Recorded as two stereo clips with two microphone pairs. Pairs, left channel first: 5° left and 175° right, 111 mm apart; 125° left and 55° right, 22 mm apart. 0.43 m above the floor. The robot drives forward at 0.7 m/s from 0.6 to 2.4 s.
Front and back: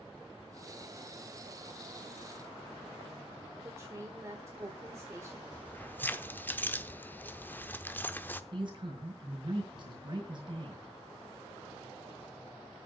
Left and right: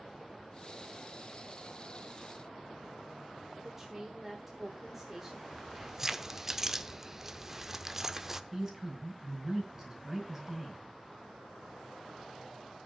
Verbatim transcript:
The train left Open Station. He is come, and the night is as bright as day.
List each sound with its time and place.
3.6 s a woman speaking: 130° right, 1.4 m
5.5 s keys jangling: 35° right, 0.6 m
8.5 s a man speaking: 130° right, 4.5 m